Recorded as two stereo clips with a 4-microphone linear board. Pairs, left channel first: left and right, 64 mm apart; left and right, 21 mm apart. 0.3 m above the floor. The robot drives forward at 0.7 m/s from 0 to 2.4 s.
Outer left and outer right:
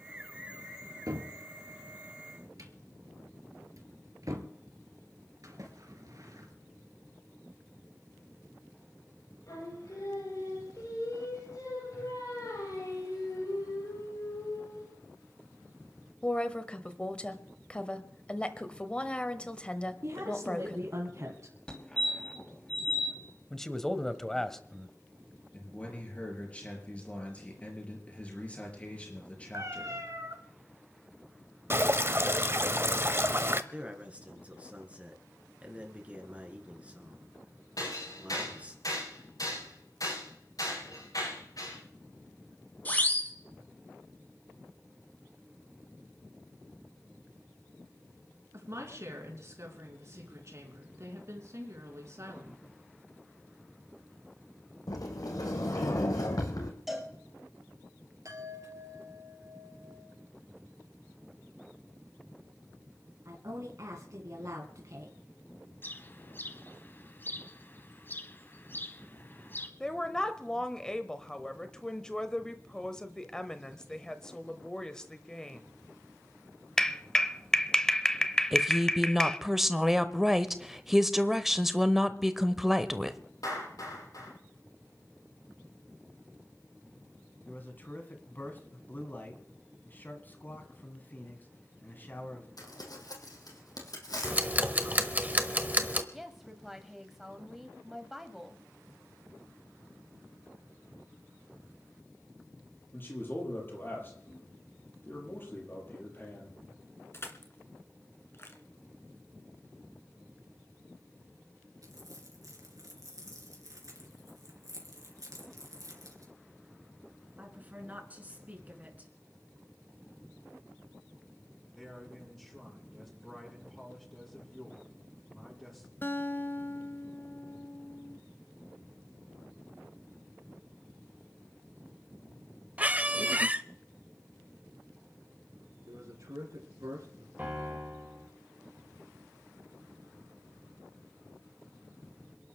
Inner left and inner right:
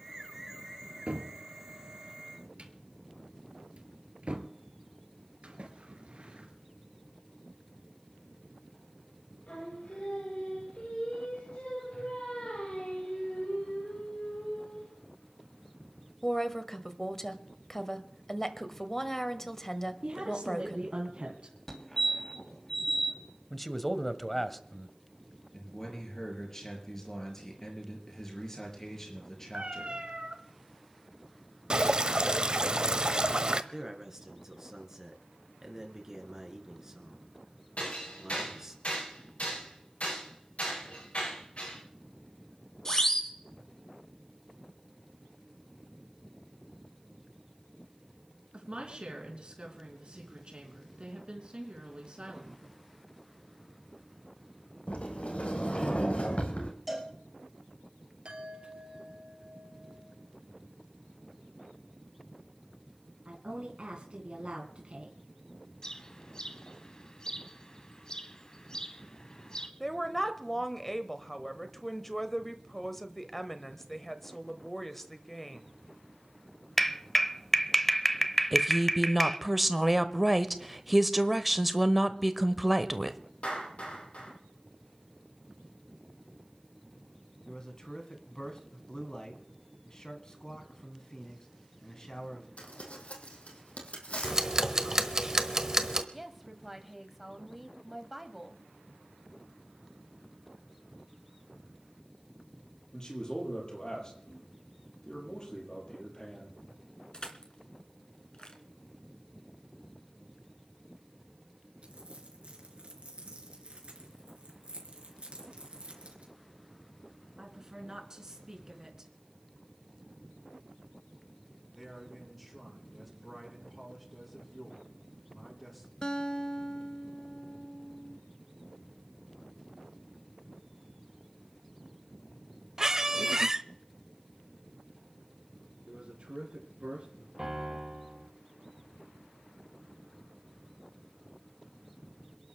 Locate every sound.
1.1 s a cupboard door: 80° right, 2.0 m; by 4.5 s 70° right (ahead or behind), 2 m
5.4 s a splash: 80° right, 4 m
9.5 s singing: 65° left (ahead or behind), 9.5 m
16.2 s a woman speaking: 20° left (ahead or behind), 1.3 m
20.0 s a woman speaking: 55° right (ahead or behind), 2.5 m
21.7 s a fire alarm: 15° left (ahead or behind), 3 m
23.5 s a man speaking: 5° left (ahead or behind), 1.2 m
25.5 s a man speaking: 25° left (ahead or behind), 5 m
29.5 s a cat meowing: 60° right (ahead or behind), 2 m
31.7 s dripping: 40° right (ahead or behind), 0.7 m
33.7 s a man speaking: 25° right (ahead or behind), 3.5 m
37.8 s hammering: 85° left, 8.5 m
42.9 s a siren: 25° left (ahead or behind), 3.5 m
48.5 s a woman speaking: 50° right (ahead or behind), 4.5 m
54.9 s a sliding door: 80° left, 2.5 m
56.9 s a cowbell: centre (ahead or behind), 6 m
58.2 s a chime: 65° right (ahead or behind), 3.5 m
63.2 s a woman speaking: 65° right (ahead or behind), 3 m
65.8 s a bird: 35° left (ahead or behind), 1.4 m
69.8 s a woman speaking: 10° left (ahead or behind), 1.2 m
76.8 s a clap: 10° left (ahead or behind), 0.7 m
78.5 s a woman speaking: 5° right (ahead or behind), 0.9 m
83.4 s a clap: 70° left (ahead or behind), 8 m
87.5 s a man speaking: 35° left (ahead or behind), 2.5 m
92.6 s crumpling: 90° left, 3.5 m
94.2 s ticking: 25° right (ahead or behind), 1.2 m
96.1 s a woman speaking: 5° right (ahead or behind), 1.5 m
102.9 s a man speaking: 35° left (ahead or behind), 6.5 m
107.1 s crushing: 45° left (ahead or behind), 2 m
111.8 s crumpling: 70° right (ahead or behind), 3.5 m
117.4 s a woman speaking: 30° right (ahead or behind), 4 m
121.8 s a man speaking: 5° left (ahead or behind), 7 m
126.0 s a guitar: 35° left (ahead or behind), 1.0 m
132.8 s a squeak: 25° right (ahead or behind), 0.5 m
135.9 s a man speaking: 70° right (ahead or behind), 3.5 m
137.4 s a piano: 30° right (ahead or behind), 5.5 m